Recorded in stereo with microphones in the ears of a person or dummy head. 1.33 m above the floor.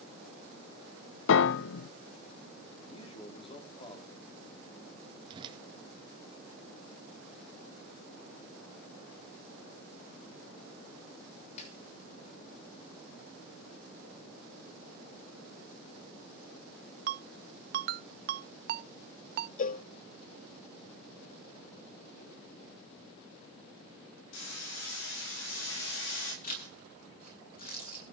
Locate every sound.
1.3 s a piano: 65° left (ahead or behind), 0.6 m
2.9 s a man speaking: 30° left (ahead or behind), 3.5 m
5.3 s a whoosh: 25° right (ahead or behind), 2.0 m
11.6 s a snare drum: 40° left (ahead or behind), 6 m
17.1 s a ringtone: 50° right (ahead or behind), 0.6 m
19.6 s a cowbell: 40° left (ahead or behind), 0.6 m
24.3 s hammering: 75° left (ahead or behind), 8.5 m
26.4 s a zipper: 45° left (ahead or behind), 8 m